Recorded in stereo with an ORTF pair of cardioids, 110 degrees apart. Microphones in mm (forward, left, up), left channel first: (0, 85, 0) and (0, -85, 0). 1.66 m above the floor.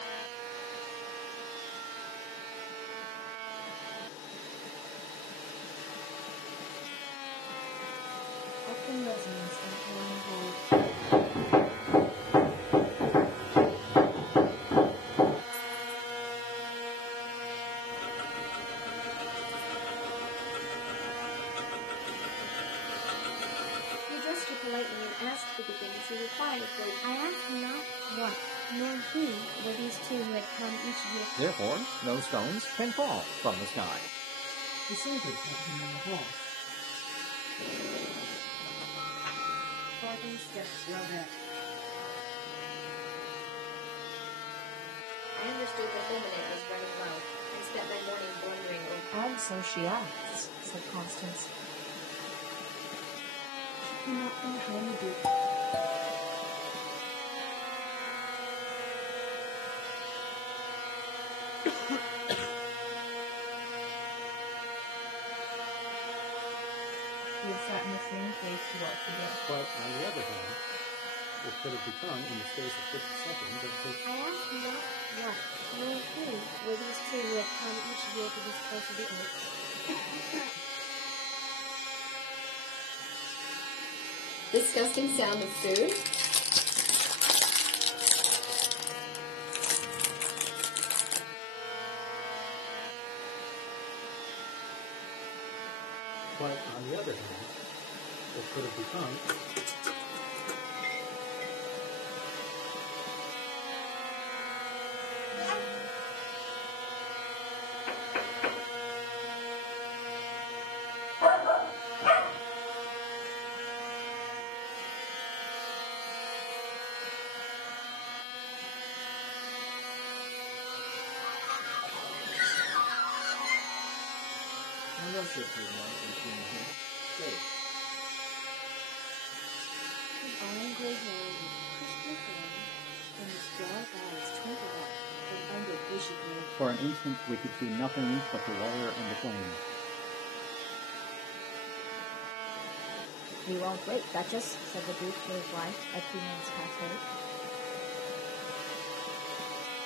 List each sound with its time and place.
8.6 s a woman speaking: 30° left, 1.2 m
10.7 s hammering: 20° left, 0.9 m
15.5 s keys jangling: 55° left, 1.8 m
17.9 s ticking: 55° left, 2 m
24.1 s a woman speaking: 60° left, 1.9 m
27.0 s a woman speaking: 65° right, 0.9 m
31.4 s a man speaking: 25° right, 0.5 m
34.9 s a woman speaking: 35° left, 1.6 m
37.6 s a sliding door: 55° left, 1.1 m
40.0 s a woman speaking: 60° right, 1.3 m
45.4 s a woman speaking: 65° left, 2.0 m
49.1 s a woman speaking: 30° right, 0.9 m
53.8 s a woman speaking: 55° left, 1.2 m
55.2 s a doorbell: 15° left, 0.7 m
61.6 s a cough: 50° left, 0.6 m
67.4 s a woman speaking: 45° left, 2 m
69.5 s a man speaking: 25° left, 0.9 m
74.0 s a woman speaking: 40° right, 0.9 m
79.9 s a cough: 50° left, 2 m
84.5 s crumpling: 35° left, 0.8 m
96.4 s a man speaking: 45° left, 1.3 m
99.3 s typing on a keyboard: 45° left, 2 m
100.6 s a clink: 45° left, 1.7 m
105.3 s a child speaking: 60° left, 2 m
107.9 s knocking: 65° left, 1.3 m
111.2 s a shout: 50° left, 1.2 m
121.2 s a bird: 55° left, 0.7 m
125.0 s a man speaking: 40° left, 1.7 m
130.2 s a woman speaking: 70° right, 1.1 m
136.6 s a man speaking: 5° right, 0.6 m
143.5 s a woman speaking: 15° left, 0.6 m